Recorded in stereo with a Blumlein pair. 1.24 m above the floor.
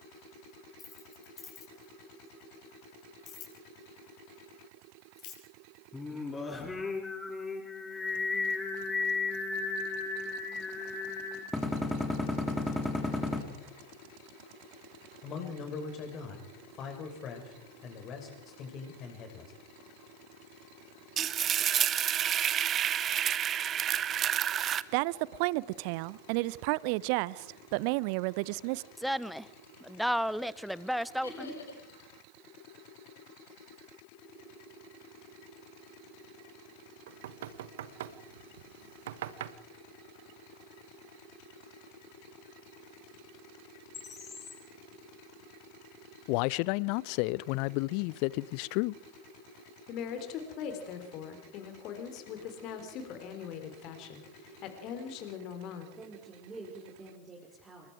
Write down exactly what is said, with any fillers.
Among the number which I got, five were fresh, and the rest stinking and headless. That is the point of the tale, and it is partly a jest, but mainly a religious mystery. Suddenly, the door literally burst open. Why should I not say it when I believe that it is true? The marriage took place, therefore, in accordance with this now superannuated fashion, at Enche in the Normand. Then the king knew he could then David's power.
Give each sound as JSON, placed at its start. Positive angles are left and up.
{"t": 0.8, "sound": "keys jangling", "azimuth_deg": 20, "distance_m": 6.5}
{"t": 5.9, "sound": "singing", "azimuth_deg": 15, "distance_m": 9.5}
{"t": 11.5, "sound": "a gunshot", "azimuth_deg": 0, "distance_m": 3.5}
{"t": 15.2, "sound": "a man speaking", "azimuth_deg": 30, "distance_m": 6.5}
{"t": 21.2, "sound": "frying", "azimuth_deg": -30, "distance_m": 0.6}
{"t": 24.9, "sound": "a woman speaking", "azimuth_deg": -45, "distance_m": 0.6}
{"t": 29.0, "sound": "a woman speaking", "azimuth_deg": 0, "distance_m": 0.7}
{"t": 31.2, "sound": "laughter", "azimuth_deg": 70, "distance_m": 7.5}
{"t": 37.1, "sound": "knocking", "azimuth_deg": -55, "distance_m": 1.2}
{"t": 43.9, "sound": "a bird", "azimuth_deg": 25, "distance_m": 8.0}
{"t": 46.3, "sound": "a man speaking", "azimuth_deg": 45, "distance_m": 0.5}
{"t": 49.9, "sound": "a woman speaking", "azimuth_deg": 40, "distance_m": 4.0}
{"t": 56.0, "sound": "a woman speaking", "azimuth_deg": -15, "distance_m": 5.0}